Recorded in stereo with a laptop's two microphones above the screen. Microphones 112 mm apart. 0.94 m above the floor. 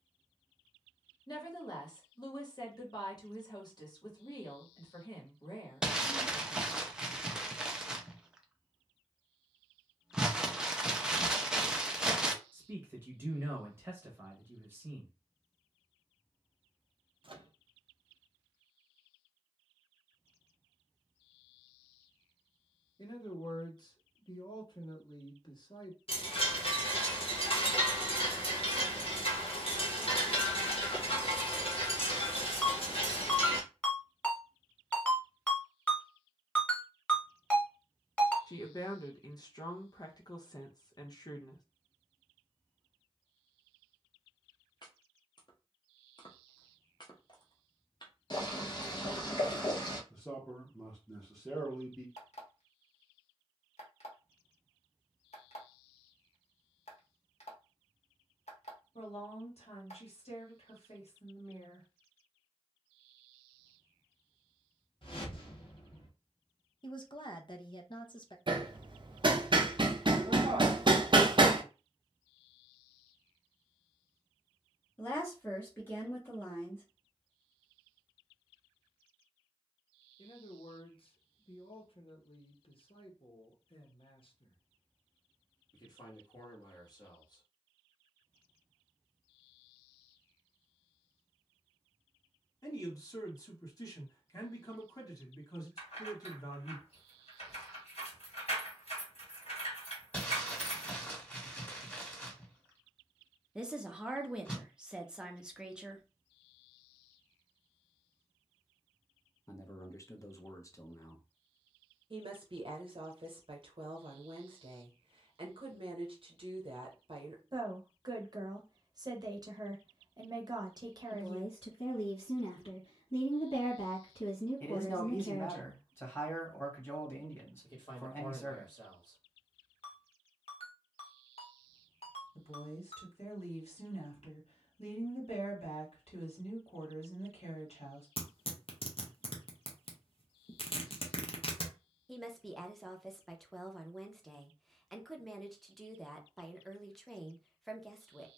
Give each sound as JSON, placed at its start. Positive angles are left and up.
{"t": 1.3, "sound": "a woman speaking", "side_deg": 40, "distance_m": 1.4}
{"t": 5.8, "sound": "crumpling", "side_deg": -5, "distance_m": 0.6}
{"t": 12.5, "sound": "a man speaking", "side_deg": -20, "distance_m": 0.7}
{"t": 17.2, "sound": "a microwave", "side_deg": -50, "distance_m": 0.6}
{"t": 23.0, "sound": "a man speaking", "side_deg": 40, "distance_m": 1.1}
{"t": 26.1, "sound": "a chime", "side_deg": 60, "distance_m": 1.1}
{"t": 32.6, "sound": "a ringtone", "side_deg": 10, "distance_m": 1.6}
{"t": 38.5, "sound": "a woman speaking", "side_deg": 40, "distance_m": 0.6}
{"t": 44.8, "sound": "chopping", "side_deg": 40, "distance_m": 0.6}
{"t": 48.3, "sound": "boiling", "side_deg": 40, "distance_m": 1.0}
{"t": 50.1, "sound": "a man speaking", "side_deg": 5, "distance_m": 0.6}
{"t": 52.2, "sound": "an alarm clock", "side_deg": 80, "distance_m": 0.9}
{"t": 59.0, "sound": "a woman speaking", "side_deg": 70, "distance_m": 1.6}
{"t": 65.0, "sound": "a whoosh", "side_deg": 50, "distance_m": 1.0}
{"t": 66.8, "sound": "a woman speaking", "side_deg": 45, "distance_m": 0.6}
{"t": 68.5, "sound": "hammering", "side_deg": -45, "distance_m": 0.6}
{"t": 75.0, "sound": "a woman speaking", "side_deg": 20, "distance_m": 0.8}
{"t": 80.2, "sound": "a man speaking", "side_deg": 55, "distance_m": 0.9}
{"t": 85.7, "sound": "a man speaking", "side_deg": 40, "distance_m": 1.3}
{"t": 92.6, "sound": "a man speaking", "side_deg": 35, "distance_m": 1.6}
{"t": 95.8, "sound": "keys jangling", "side_deg": 65, "distance_m": 1.6}
{"t": 100.1, "sound": "crumpling", "side_deg": 10, "distance_m": 1.5}
{"t": 103.5, "sound": "a woman speaking", "side_deg": -5, "distance_m": 0.8}
{"t": 109.5, "sound": "a man speaking", "side_deg": 30, "distance_m": 0.8}
{"t": 112.1, "sound": "a woman speaking", "side_deg": -50, "distance_m": 1.0}
{"t": 117.5, "sound": "a woman speaking", "side_deg": -35, "distance_m": 0.7}
{"t": 121.1, "sound": "a woman speaking", "side_deg": 60, "distance_m": 1.4}
{"t": 124.6, "sound": "a man speaking", "side_deg": 20, "distance_m": 1.6}
{"t": 127.6, "sound": "a man speaking", "side_deg": 45, "distance_m": 1.6}
{"t": 129.8, "sound": "a ringtone", "side_deg": 60, "distance_m": 1.0}
{"t": 132.3, "sound": "a woman speaking", "side_deg": 70, "distance_m": 1.6}
{"t": 138.2, "sound": "tearing paper", "side_deg": 60, "distance_m": 0.6}
{"t": 142.1, "sound": "a woman speaking", "side_deg": 0, "distance_m": 0.5}